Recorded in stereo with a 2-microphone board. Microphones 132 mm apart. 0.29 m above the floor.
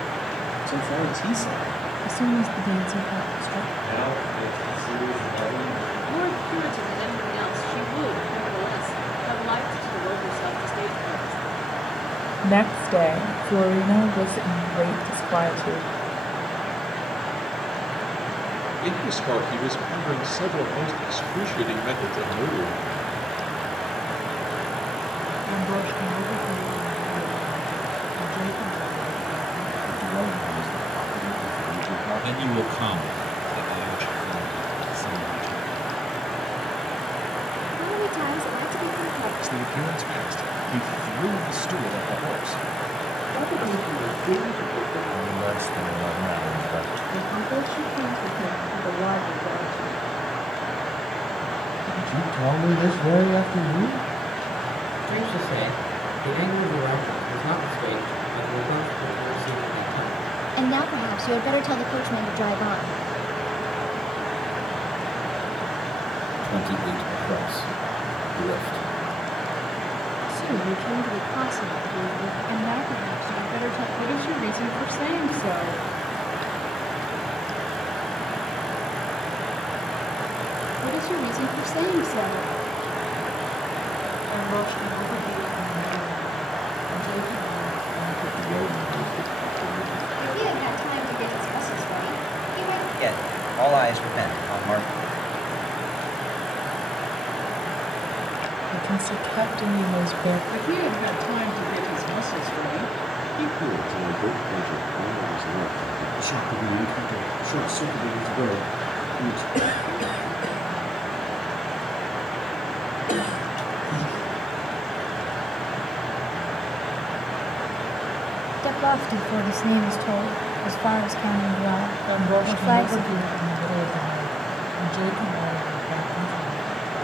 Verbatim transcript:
So far, what's he say? As soon as the dancing part struck. Yeah, it's more primitive than anything else, she would, nevertheless, have liked to devote herself to stage plays. Next day, Florina was in great disquietude. In his heart, he was pondering several most excruciating methods of murder. Ambush came over to the and you will come, said the archer to some archer. How many times am I to be compared? As the appearance passed, he threw the stool at the horse. Only less than eleven hours left. The people should come to him with the larger archer. Did you tell me this very afternoon? Strange to say, the angle of the archer was not mistaken, but we both were receiving the time. And now perhaps you had better tell the coachman to drive on. Twenty-eight across. The lift. Soon you came to the castle, and now perhaps you had better tell what is your reason for saying so? What is your reason for saying so? And Rosh can overheat and marry, and Jacob and put the road into the He had had time to get his muscles ready. He went... Yet, all eyes were bent upon Martha. I can see Captain Nemo's back. If he had had time to get his muscles ready, he could. To my great pleasure, all that was left. The shock of the encounter, short-circuited his way. Step off before this name is told, as far as County Blood. The flags of the middle of the night, and Jacob and I were back in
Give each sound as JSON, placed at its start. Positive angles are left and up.
{"t": 0.7, "sound": "a man speaking", "side_deg": 75, "distance_m": 4.5}
{"t": 2.0, "sound": "a woman speaking", "side_deg": 20, "distance_m": 1.6}
{"t": 3.8, "sound": "a man speaking", "side_deg": 75, "distance_m": 8.5}
{"t": 6.1, "sound": "a woman speaking", "side_deg": 50, "distance_m": 3.0}
{"t": 12.4, "sound": "a woman speaking", "side_deg": 10, "distance_m": 0.9}
{"t": 18.8, "sound": "a man speaking", "side_deg": 5, "distance_m": 5.0}
{"t": 25.5, "sound": "a woman speaking", "side_deg": -10, "distance_m": 3.0}
{"t": 29.9, "sound": "a man speaking", "side_deg": 0, "distance_m": 1.6}
{"t": 32.2, "sound": "a man speaking", "side_deg": -55, "distance_m": 2.5}
{"t": 37.8, "sound": "a woman speaking", "side_deg": -35, "distance_m": 3.5}
{"t": 39.4, "sound": "a man speaking", "side_deg": -5, "distance_m": 1.4}
{"t": 43.3, "sound": "a man speaking", "side_deg": 45, "distance_m": 8.0}
{"t": 45.1, "sound": "a man speaking", "side_deg": -20, "distance_m": 1.2}
{"t": 47.1, "sound": "a woman speaking", "side_deg": 25, "distance_m": 8.0}
{"t": 51.9, "sound": "a man speaking", "side_deg": 40, "distance_m": 1.5}
{"t": 55.1, "sound": "a man speaking", "side_deg": 55, "distance_m": 5.0}
{"t": 60.6, "sound": "a woman speaking", "side_deg": 30, "distance_m": 1.1}
{"t": 66.4, "sound": "a man speaking", "side_deg": 45, "distance_m": 8.0}
{"t": 70.3, "sound": "a woman speaking", "side_deg": 0, "distance_m": 2.5}
{"t": 72.5, "sound": "a woman speaking", "side_deg": -20, "distance_m": 2.0}
{"t": 74.0, "sound": "a woman speaking", "side_deg": 10, "distance_m": 3.0}
{"t": 80.8, "sound": "a woman speaking", "side_deg": 25, "distance_m": 3.0}
{"t": 84.3, "sound": "a woman speaking", "side_deg": 35, "distance_m": 2.5}
{"t": 88.2, "sound": "a man speaking", "side_deg": 15, "distance_m": 3.0}
{"t": 90.2, "sound": "a woman speaking", "side_deg": 65, "distance_m": 7.5}
{"t": 92.9, "sound": "a man speaking", "side_deg": 25, "distance_m": 2.0}
{"t": 98.7, "sound": "a woman speaking", "side_deg": -45, "distance_m": 1.1}
{"t": 100.5, "sound": "a woman speaking", "side_deg": 70, "distance_m": 3.5}
{"t": 103.6, "sound": "a man speaking", "side_deg": -40, "distance_m": 2.5}
{"t": 106.2, "sound": "a man speaking", "side_deg": 40, "distance_m": 4.5}
{"t": 109.5, "sound": "a cough", "side_deg": 75, "distance_m": 6.5}
{"t": 113.8, "sound": "breathing", "side_deg": 50, "distance_m": 9.0}
{"t": 118.6, "sound": "a woman speaking", "side_deg": 25, "distance_m": 1.2}
{"t": 122.1, "sound": "a woman speaking", "side_deg": -35, "distance_m": 1.7}